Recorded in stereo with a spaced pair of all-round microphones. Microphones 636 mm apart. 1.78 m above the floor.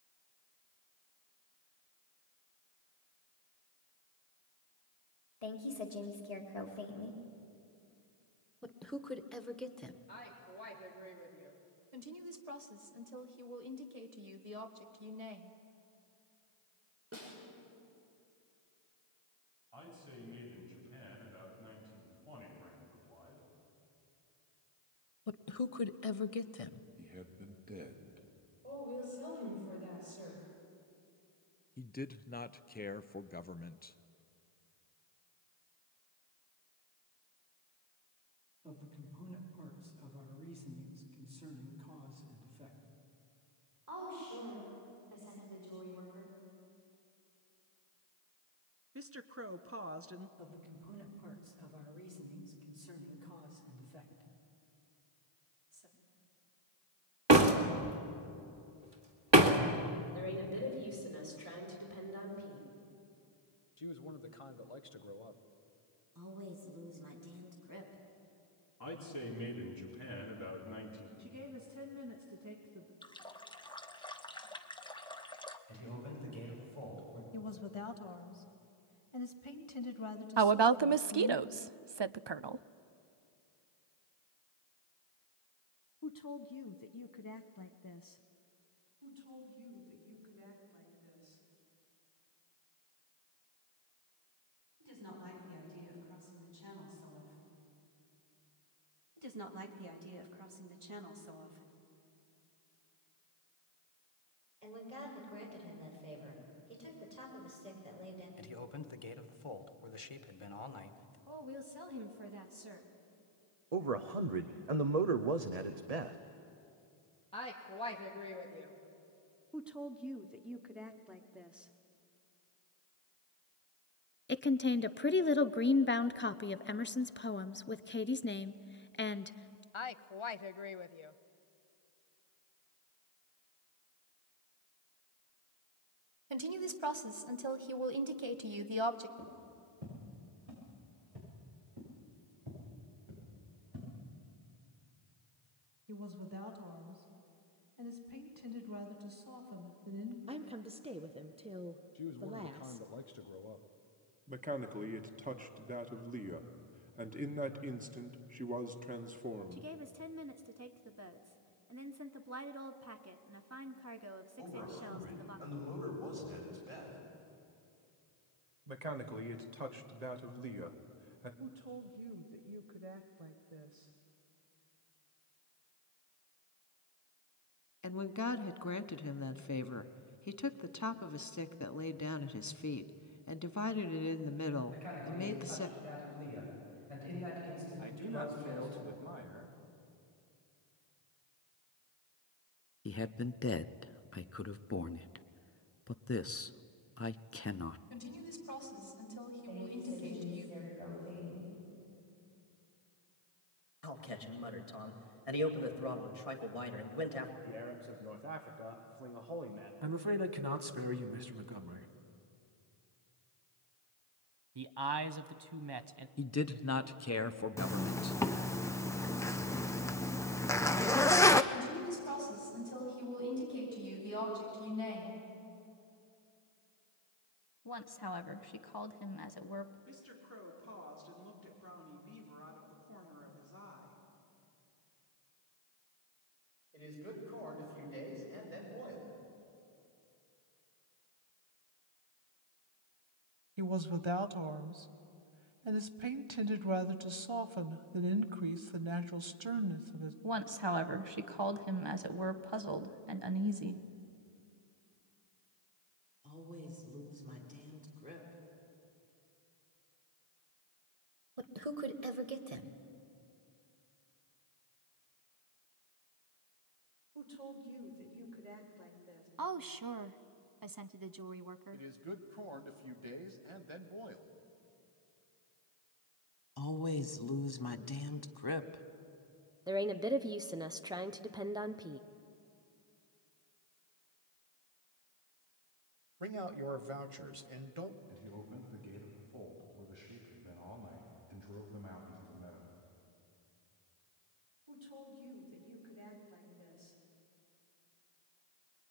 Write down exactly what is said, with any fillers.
Thank you, said Jimmy Scarecrow faintly. But who could ever get them? I quite agree with you. Continue this process until he will indicate to you the object you name. I'd say made in Japan about nineteen twenty, Frank replied. But who could ever get them? He had been dead. Oh, we'll sell him for that, sir. He did not care for government. Of the component parts of our reasonings concerning cause and effect. Oh, sure, assented the jewelry worker. Mister Crow paused and... Of the component parts of our reasonings concerning cause and effect. So. There ain't a bit of use in us trying to depend on Pete. She was one of the kind that likes to grow up. Always lose my damned grip. I'd say made in Japan about nineteen... She gave us ten minutes to take the... And he opened the gate of the vault. It was without arms, and his paint tinted rather to... How about the mosquitoes? Said the Colonel. Who told you that you could act like this? Who told you that you could act like this? He does not like the idea of crossing the channel so often. He does not like the idea of crossing the channel so often. And when God had granted him that favor, he took the top of the stick that lay down... And he opened the gate of the fold where the sheep had been all night. Oh, we'll sell him for that, sir. Over a hundred, and the motor wasn't at its best. I quite agree with you. Who told you that you could act like this? It contained a pretty little green-bound copy of Emerson's poems with Katie's name and... I quite agree with you. Continue this process until he will indicate to you the object. He was without arms, and his paint tended rather to soften than in... I'm come to stay with him till she was the one last. Of the kind that likes to grow up. Mechanically, it touched that of Leah, and in that instant, she was transformed. She gave us ten minutes to take to the boats, and then sent the blighted old packet and a fine cargo of six-inch shells to the bottom. And the motor wasn't at its best. Mechanically, it touched that of Leah, and... Who told you that you could act like this? And when God had granted him that favor, he took the top of a stick that lay down at his feet, and divided it in the middle, and made the set... that of Leah, and in that instant... I do not fail to admire... He had been dead, I could have borne it, but this, I cannot. Continue this process until he will indicate to you... I'll catch him, muttered Tom, and he opened the throttle a trifle wider and went after... The Arabs of North Africa fling a holy man. I'm afraid I cannot spare you, Mister Montgomery. The eyes of the two met, and he did not care for government. Continue this process until he will indicate to you the object you name. Once, however, she called him, as it were... Mister Crow paused and looked at Brownie Beaver out of the corner of his eye. It is good corn a few days, and then boiled. He was without arms, and his paint tended rather to soften than increase the natural sternness of his... Once, however, she called him, as it were, puzzled and uneasy. Always lose my damned grip. But who could ever get them? Who told you that you could act like this? Oh, sure, assented the jewelry worker. It is good corn a few days and then boiled. Always lose my damned grip. There ain't a bit of use in us trying to depend on Pete. Bring out your vouchers and don't... And he opened the gate of the fold where the sheep had been all night and drove them out into the meadow. Who told you that you could act like this?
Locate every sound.
5.4 s a woman speaking: 70° left (ahead or behind), 2 m
8.6 s a man speaking: centre (ahead or behind), 1.3 m
10.1 s a woman speaking: 15° left (ahead or behind), 4 m
11.9 s a woman speaking: 65° right (ahead or behind), 1.8 m
17.1 s a snare drum: 20° right (ahead or behind), 5.5 m
19.7 s a man speaking: 55° right (ahead or behind), 9 m
25.3 s a man speaking: 60° left (ahead or behind), 1.0 m
27.0 s a man speaking: 15° right (ahead or behind), 2.5 m
28.6 s a woman speaking: 55° right (ahead or behind), 9.5 m
31.8 s a man speaking: 15° left (ahead or behind), 0.5 m
38.6 s a man speaking: 10° right (ahead or behind), 5 m
43.9 s a woman speaking: 65° right (ahead or behind), 6 m
49.0 s a woman speaking: 20° right (ahead or behind), 1.0 m
50.4 s a man speaking: 70° right (ahead or behind), 4.5 m
57.3 s a door slam: 40° right (ahead or behind), 2 m
60.1 s a woman speaking: 60° right (ahead or behind), 6 m
63.8 s a man speaking: 55° left (ahead or behind), 1.4 m
66.2 s a woman speaking: 30° right (ahead or behind), 2.5 m
68.8 s a man speaking: 35° left (ahead or behind), 3.5 m
71.2 s a woman speaking: 25° right (ahead or behind), 2.5 m
73.0 s a running tap: 10° left (ahead or behind), 1.0 m
75.7 s a man speaking: 50° right (ahead or behind), 7.5 m
77.3 s a woman speaking: 50° left (ahead or behind), 2.0 m
80.4 s a woman speaking: 45° right (ahead or behind), 0.5 m
86.0 s a woman speaking: 35° left (ahead or behind), 0.8 m
89.0 s a woman speaking: 55° right (ahead or behind), 6 m
94.8 s a woman speaking: 40° right (ahead or behind), 6.5 m
99.2 s a woman speaking: 50° right (ahead or behind), 2.5 m
104.6 s a woman speaking: 80° right, 6.5 m
108.4 s a man speaking: 50° left (ahead or behind), 1.4 m
111.3 s a woman speaking: 35° right (ahead or behind), 2.5 m
113.7 s a man speaking: 70° right (ahead or behind), 0.9 m
117.3 s a woman speaking: 10° left (ahead or behind), 2.5 m
119.5 s a woman speaking: centre (ahead or behind), 1.1 m
124.3 s a woman speaking: 20° left (ahead or behind), 0.5 m
129.7 s a woman speaking: 50° left (ahead or behind), 0.7 m
136.3 s a woman speaking: 45° right (ahead or behind), 1.2 m
139.2 s footsteps: 75° right (ahead or behind), 9.5 m; by 143.9 s 35° right (ahead or behind), 10 m
145.9 s a woman speaking: 35° right (ahead or behind), 2 m
150.3 s a woman speaking: 10° right (ahead or behind), 1.0 m
151.9 s a man speaking: 50° left (ahead or behind), 0.8 m
154.3 s a man speaking: 10° right (ahead or behind), 1.3 m
159.5 s a woman speaking: 25° right (ahead or behind), 1.3 m
164.4 s a man speaking: 70° right (ahead or behind), 7.5 m
168.7 s a man speaking: 85° right, 1.7 m
171.4 s a woman speaking: 60° right (ahead or behind), 1.2 m
177.8 s a woman speaking: 25° left (ahead or behind), 1.0 m
184.7 s a man speaking: 60° right (ahead or behind), 7.5 m
187.8 s a man speaking: 45° right (ahead or behind), 2.5 m
192.8 s a man speaking: 25° left (ahead or behind), 0.6 m
197.9 s a woman speaking: 35° left (ahead or behind), 4.5 m
199.5 s a woman speaking: 75° right (ahead or behind), 8 m
203.8 s a man speaking: 60° left (ahead or behind), 2.5 m
207.4 s a man speaking: 75° right (ahead or behind), 1.6 m
209.8 s a man speaking: 35° right (ahead or behind), 1.4 m
214.6 s a man speaking: 40° right (ahead or behind), 0.8 m
216.2 s a man speaking: 25° left (ahead or behind), 1.0 m
217.6 s a zipper: 5° left (ahead or behind), 0.7 m
221.5 s a woman speaking: 40° right (ahead or behind), 8.5 m
227.7 s a woman speaking: 35° left (ahead or behind), 1.1 m
229.9 s a woman speaking: 20° right (ahead or behind), 4.5 m
236.7 s a man speaking: 75° right (ahead or behind), 8 m
243.6 s a woman speaking: 45° right (ahead or behind), 0.9 m
250.2 s a woman speaking: 40° right (ahead or behind), 1.1 m
256.2 s a woman speaking: 10° right (ahead or behind), 5.5 m
261.4 s a man speaking: 65° right (ahead or behind), 1.5 m
267.1 s a woman speaking: 80° right, 4.5 m
269.4 s a woman speaking: 35° right (ahead or behind), 0.5 m
271.7 s a man speaking: 45° right (ahead or behind), 1.7 m
276.6 s a woman speaking: 35° left (ahead or behind), 1.1 m
279.7 s a woman speaking: 5° right (ahead or behind), 0.9 m
286.2 s a man speaking: 55° right (ahead or behind), 1.5 m
288.1 s a man speaking: 45° right (ahead or behind), 3 m
294.7 s a woman speaking: 45° right (ahead or behind), 6 m